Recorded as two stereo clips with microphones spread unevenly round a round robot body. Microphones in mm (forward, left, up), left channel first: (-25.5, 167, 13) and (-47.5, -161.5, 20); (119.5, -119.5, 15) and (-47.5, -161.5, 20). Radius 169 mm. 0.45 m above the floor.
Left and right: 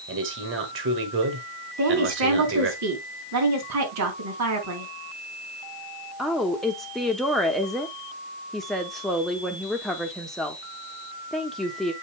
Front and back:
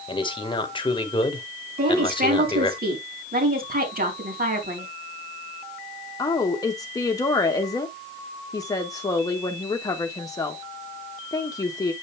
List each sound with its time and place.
0.1 s a man speaking: 45° right, 1.6 m
1.8 s a woman speaking: 135° right, 3.5 m
6.2 s a woman speaking: straight ahead, 0.9 m